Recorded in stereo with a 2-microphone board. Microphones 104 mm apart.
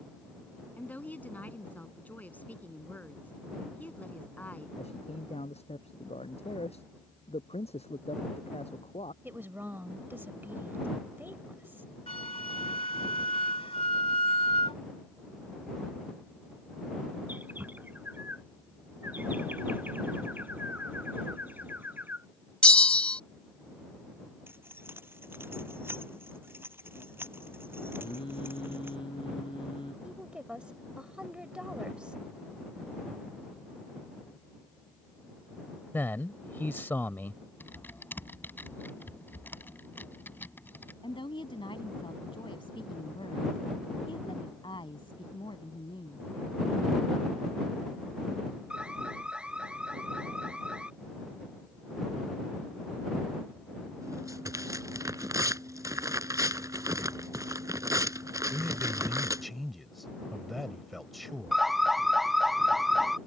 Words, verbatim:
And though he had denied himself the joy of speaking in words, he had Lydia's eyes. As she came down the steps of the garden terrace, the princess looked up at the castle clock. It was wrong, disobedient, faithless. He will give us a hundred dollars. Then he saw me. And though he had denied himself the joy of speaking in words, he had let his eyes speak more than he knew. There had been many changes, of that he felt sure.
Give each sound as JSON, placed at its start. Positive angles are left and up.
{"t": 0.8, "sound": "a woman speaking", "side_deg": 15}
{"t": 4.8, "sound": "a man speaking", "side_deg": 85}
{"t": 9.2, "sound": "a woman speaking", "side_deg": -20}
{"t": 12.1, "sound": "a flute", "side_deg": 70}
{"t": 17.3, "sound": "a bird", "side_deg": -15}
{"t": 22.6, "sound": "a bell", "side_deg": 10}
{"t": 24.5, "sound": "keys jangling", "side_deg": -20}
{"t": 28.0, "sound": "singing", "side_deg": 55}
{"t": 30.0, "sound": "a woman speaking", "side_deg": -10}
{"t": 35.9, "sound": "a man speaking", "side_deg": 20}
{"t": 37.6, "sound": "typing on a keyboard", "side_deg": 20}
{"t": 41.0, "sound": "a woman speaking", "side_deg": 55}
{"t": 48.7, "sound": "an alarm", "side_deg": -10}
{"t": 54.0, "sound": "tearing paper", "side_deg": -35}
{"t": 58.5, "sound": "a man speaking", "side_deg": 0}
{"t": 61.5, "sound": "an alarm", "side_deg": 0}